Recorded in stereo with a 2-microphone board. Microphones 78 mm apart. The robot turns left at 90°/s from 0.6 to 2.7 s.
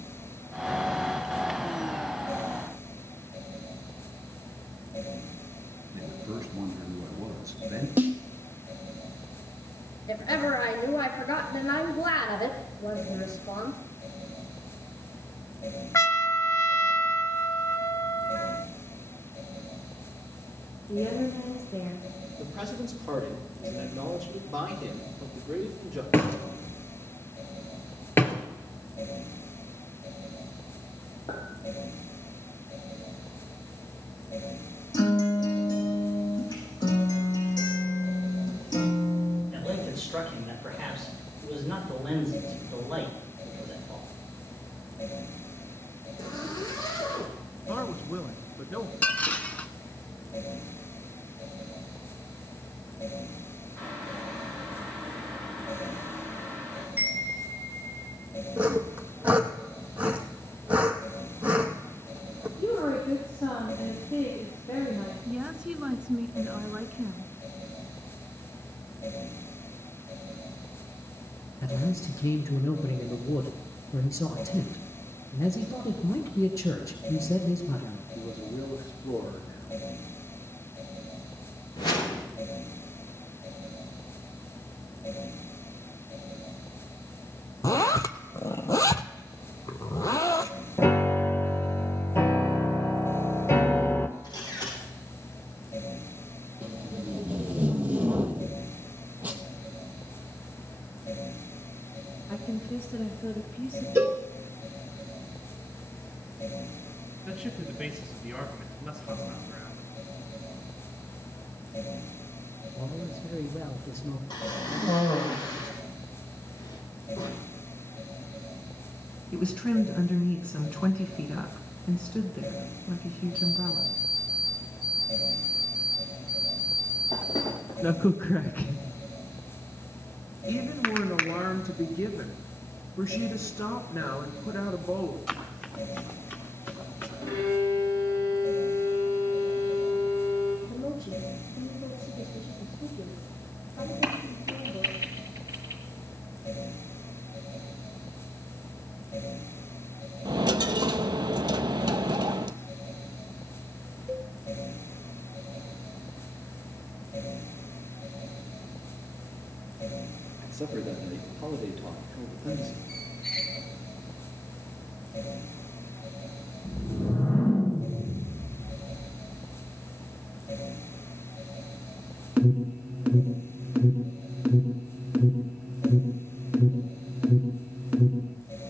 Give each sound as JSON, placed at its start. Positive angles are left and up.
{"t": 5.9, "sound": "a man speaking", "side_deg": -45, "distance_m": 2.0}
{"t": 8.0, "sound": "a snare drum", "side_deg": -25, "distance_m": 1.6}
{"t": 10.1, "sound": "a woman speaking", "side_deg": 55, "distance_m": 2.0}
{"t": 15.9, "sound": "a trumpet", "side_deg": 40, "distance_m": 0.6}
{"t": 20.9, "sound": "a woman speaking", "side_deg": 40, "distance_m": 3.0}
{"t": 22.4, "sound": "a man speaking", "side_deg": 0, "distance_m": 6.0}
{"t": 26.1, "sound": "a door slam", "side_deg": 30, "distance_m": 1.5}
{"t": 31.3, "sound": "a clink", "side_deg": 65, "distance_m": 8.0}
{"t": 34.9, "sound": "a guitar", "side_deg": 65, "distance_m": 5.5}
{"t": 39.5, "sound": "a man speaking", "side_deg": 5, "distance_m": 10.0}
{"t": 46.2, "sound": "a zipper", "side_deg": 60, "distance_m": 2.5}
{"t": 47.7, "sound": "a man speaking", "side_deg": 20, "distance_m": 1.3}
{"t": 49.0, "sound": "dishes clattering", "side_deg": 20, "distance_m": 0.8}
{"t": 53.8, "sound": "boiling", "side_deg": 15, "distance_m": 7.5}
{"t": 57.0, "sound": "a chime", "side_deg": -20, "distance_m": 8.0}
{"t": 58.6, "sound": "sawing", "side_deg": -15, "distance_m": 2.0}
{"t": 62.6, "sound": "a woman speaking", "side_deg": 40, "distance_m": 4.0}
{"t": 65.2, "sound": "a woman speaking", "side_deg": -10, "distance_m": 1.1}
{"t": 71.6, "sound": "a man speaking", "side_deg": 45, "distance_m": 2.0}
{"t": 78.2, "sound": "a man speaking", "side_deg": 65, "distance_m": 4.0}
{"t": 81.8, "sound": "a whoosh", "side_deg": 80, "distance_m": 7.0}
{"t": 87.6, "sound": "a zipper", "side_deg": 45, "distance_m": 0.7}
{"t": 90.8, "sound": "a piano", "side_deg": 35, "distance_m": 1.4}
{"t": 94.2, "sound": "a camera shutter", "side_deg": 75, "distance_m": 8.5}
{"t": 96.6, "sound": "tape being pulled", "side_deg": -20, "distance_m": 1.5}
{"t": 102.3, "sound": "a woman speaking", "side_deg": 30, "distance_m": 2.5}
{"t": 104.0, "sound": "a cowbell", "side_deg": -30, "distance_m": 1.5}
{"t": 107.2, "sound": "a man speaking", "side_deg": -5, "distance_m": 2.5}
{"t": 112.8, "sound": "a man speaking", "side_deg": 35, "distance_m": 1.9}
{"t": 114.3, "sound": "a cough", "side_deg": 80, "distance_m": 8.0}
{"t": 119.3, "sound": "a woman speaking", "side_deg": 15, "distance_m": 1.6}
{"t": 123.3, "sound": "an alarm clock", "side_deg": 75, "distance_m": 5.5}
{"t": 127.8, "sound": "a crack", "side_deg": 25, "distance_m": 1.0}
{"t": 130.5, "sound": "a woman speaking", "side_deg": 40, "distance_m": 2.0}
{"t": 135.3, "sound": "running footsteps", "side_deg": 10, "distance_m": 3.0}
{"t": 137.2, "sound": "a violin", "side_deg": 45, "distance_m": 4.5}
{"t": 140.7, "sound": "a woman speaking", "side_deg": 55, "distance_m": 2.5}
{"t": 144.0, "sound": "a crack", "side_deg": -45, "distance_m": 2.0}
{"t": 150.2, "sound": "a dropped coin", "side_deg": -70, "distance_m": 0.5}
{"t": 154.1, "sound": "a cowbell", "side_deg": 5, "distance_m": 1.4}
{"t": 160.4, "sound": "a man speaking", "side_deg": 0, "distance_m": 4.0}
{"t": 162.9, "sound": "a squeak", "side_deg": 10, "distance_m": 4.5}
{"t": 166.6, "sound": "a whoosh", "side_deg": 35, "distance_m": 2.0}
{"t": 172.4, "sound": "an alarm", "side_deg": -20, "distance_m": 1.5}